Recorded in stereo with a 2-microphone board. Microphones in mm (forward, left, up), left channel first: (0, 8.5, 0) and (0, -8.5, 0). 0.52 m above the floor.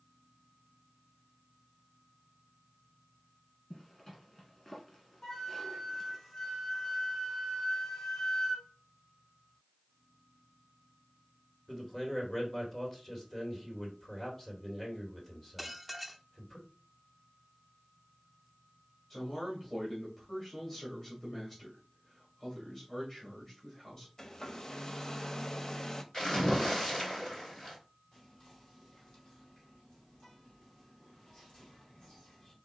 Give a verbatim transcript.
Should the planner have read my thoughts just then, he would perhaps have been angry with himself. And per- Some are employed in the personal service of the master. Others are charged with household.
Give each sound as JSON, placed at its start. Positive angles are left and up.
{"t": 3.7, "sound": "a zipper", "side_deg": 20, "distance_m": 1.9}
{"t": 5.2, "sound": "a flute", "side_deg": 40, "distance_m": 1.6}
{"t": 11.7, "sound": "a man speaking", "side_deg": 30, "distance_m": 1.9}
{"t": 15.6, "sound": "dishes clattering", "side_deg": 5, "distance_m": 0.6}
{"t": 19.1, "sound": "a man speaking", "side_deg": 35, "distance_m": 2.5}
{"t": 24.2, "sound": "a hair dryer", "side_deg": 30, "distance_m": 0.5}
{"t": 26.1, "sound": "a splash", "side_deg": 40, "distance_m": 1.7}
{"t": 28.1, "sound": "whispering", "side_deg": 50, "distance_m": 2.5}